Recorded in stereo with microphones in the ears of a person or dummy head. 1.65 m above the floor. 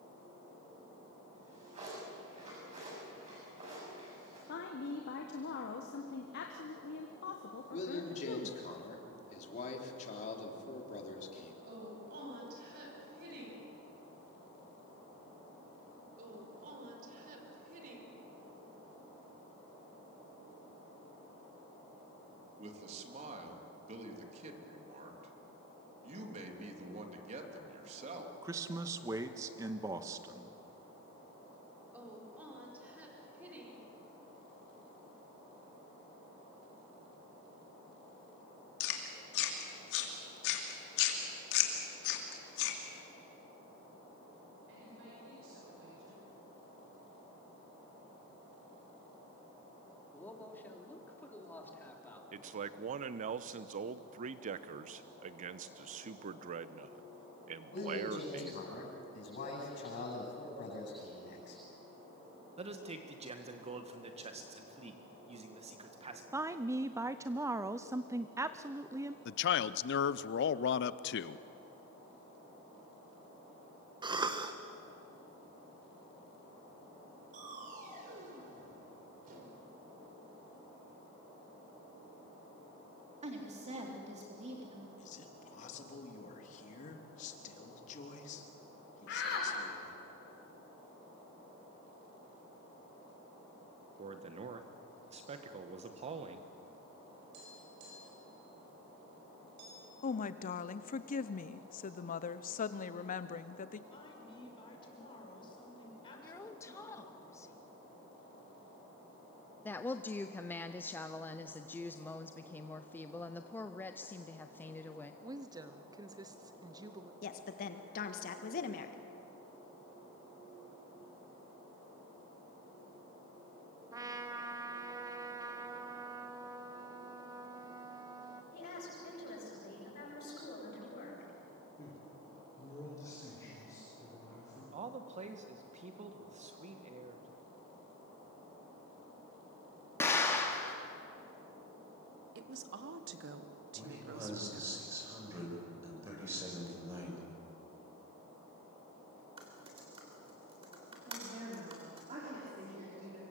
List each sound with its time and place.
1.3 s a drawer: 30° right (ahead or behind), 8 m
4.5 s a woman speaking: 70° left (ahead or behind), 1.5 m
7.7 s a man speaking: 40° left (ahead or behind), 3.5 m
11.7 s a woman speaking: 60° right (ahead or behind), 10 m
16.2 s a woman speaking: 55° right (ahead or behind), 5.5 m
22.6 s a man speaking: 50° right (ahead or behind), 3.5 m
28.4 s a man speaking: 25° right (ahead or behind), 1.5 m
31.9 s a woman speaking: 15° right (ahead or behind), 5 m
38.8 s chewing: 75° left (ahead or behind), 2.5 m
44.7 s a woman speaking: 80° right, 6 m
50.1 s a man speaking: 5° left (ahead or behind), 3.5 m
52.3 s a man speaking: 40° right (ahead or behind), 0.8 m
57.7 s a man speaking: 65° left (ahead or behind), 9 m
62.6 s a man speaking: 25° right (ahead or behind), 1.8 m
66.3 s a woman speaking: 10° right (ahead or behind), 0.6 m
69.2 s a man speaking: 65° left (ahead or behind), 0.8 m
74.0 s a cough: 25° right (ahead or behind), 1.5 m
77.3 s crushing: 55° right (ahead or behind), 5 m
83.2 s a woman speaking: 30° right (ahead or behind), 3.5 m
85.0 s a man speaking: 40° left (ahead or behind), 3 m
89.1 s a shout: 75° left (ahead or behind), 6 m
94.0 s a man speaking: 35° right (ahead or behind), 1.0 m
97.3 s tapping: 55° right (ahead or behind), 7.5 m
100.0 s a woman speaking: 55° left (ahead or behind), 0.9 m
103.9 s a woman speaking: 25° left (ahead or behind), 6 m
106.1 s a woman speaking: 15° left (ahead or behind), 2 m
109.7 s a woman speaking: 10° left (ahead or behind), 0.7 m
115.2 s a woman speaking: 15° right (ahead or behind), 0.9 m
117.2 s a woman speaking: 50° left (ahead or behind), 1.4 m
123.9 s a trumpet: 15° right (ahead or behind), 1.8 m
128.5 s a woman speaking: 60° left (ahead or behind), 8.5 m
131.8 s a man speaking: 15° left (ahead or behind), 4 m
134.7 s a man speaking: 30° right (ahead or behind), 1.7 m
140.0 s an explosion: 10° left (ahead or behind), 2.5 m
142.3 s a woman speaking: 65° right (ahead or behind), 1.3 m
143.8 s a man speaking: 20° right (ahead or behind), 6.5 m
149.4 s typing on a keyboard: 25° right (ahead or behind), 3.5 m
151.1 s a woman speaking: 35° right (ahead or behind), 4.5 m